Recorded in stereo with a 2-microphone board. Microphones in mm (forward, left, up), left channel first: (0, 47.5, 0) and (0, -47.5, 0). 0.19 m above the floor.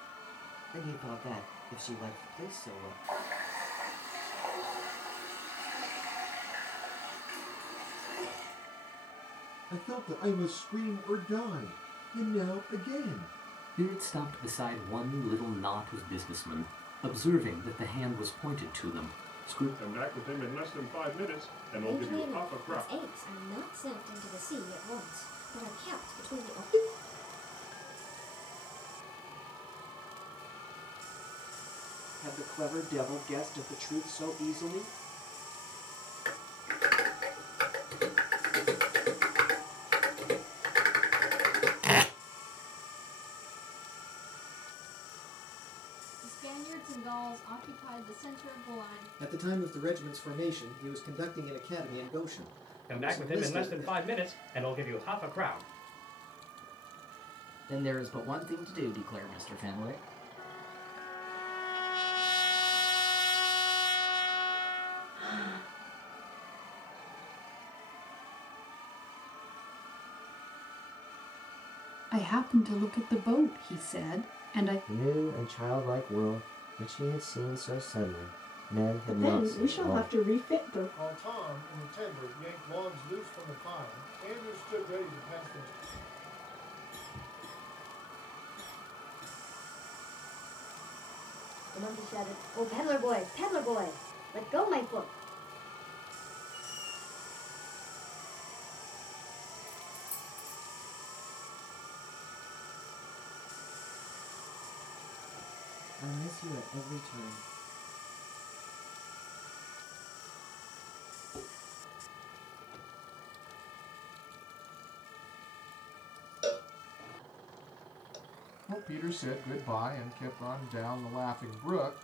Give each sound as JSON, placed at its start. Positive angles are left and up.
{"t": 0.7, "sound": "a man speaking", "side_deg": 15, "distance_m": 1.3}
{"t": 3.0, "sound": "a running tap", "side_deg": -25, "distance_m": 0.7}
{"t": 9.7, "sound": "a man speaking", "side_deg": 45, "distance_m": 2.0}
{"t": 13.8, "sound": "a man speaking", "side_deg": -20, "distance_m": 1.2}
{"t": 19.8, "sound": "a man speaking", "side_deg": 5, "distance_m": 2.0}
{"t": 21.8, "sound": "a woman speaking", "side_deg": -60, "distance_m": 3.0}
{"t": 26.7, "sound": "a cowbell", "side_deg": -55, "distance_m": 0.9}
{"t": 32.2, "sound": "a man speaking", "side_deg": 5, "distance_m": 1.7}
{"t": 36.2, "sound": "typing on a keyboard", "side_deg": -40, "distance_m": 2.5}
{"t": 41.8, "sound": "tape being pulled", "side_deg": -15, "distance_m": 0.5}
{"t": 46.2, "sound": "a woman speaking", "side_deg": 45, "distance_m": 1.8}
{"t": 49.2, "sound": "a man speaking", "side_deg": -40, "distance_m": 2.5}
{"t": 52.9, "sound": "a man speaking", "side_deg": -10, "distance_m": 2.5}
{"t": 57.7, "sound": "a man speaking", "side_deg": -15, "distance_m": 1.2}
{"t": 60.4, "sound": "a trumpet", "side_deg": 45, "distance_m": 0.7}
{"t": 65.2, "sound": "breathing", "side_deg": -60, "distance_m": 2.5}
{"t": 72.1, "sound": "a woman speaking", "side_deg": 5, "distance_m": 1.1}
{"t": 74.9, "sound": "a man speaking", "side_deg": -5, "distance_m": 1.2}
{"t": 79.1, "sound": "a woman speaking", "side_deg": 30, "distance_m": 1.3}
{"t": 81.0, "sound": "a man speaking", "side_deg": 10, "distance_m": 3.0}
{"t": 85.8, "sound": "a cough", "side_deg": -30, "distance_m": 2.0}
{"t": 91.8, "sound": "a woman speaking", "side_deg": 5, "distance_m": 2.5}
{"t": 96.5, "sound": "a squeak", "side_deg": -5, "distance_m": 2.0}
{"t": 99.7, "sound": "keys jangling", "side_deg": 20, "distance_m": 1.1}
{"t": 106.0, "sound": "a man speaking", "side_deg": 45, "distance_m": 2.5}
{"t": 111.3, "sound": "dishes clattering", "side_deg": 10, "distance_m": 3.0}
{"t": 116.4, "sound": "a cowbell", "side_deg": -45, "distance_m": 0.9}
{"t": 118.7, "sound": "a man speaking", "side_deg": 15, "distance_m": 1.1}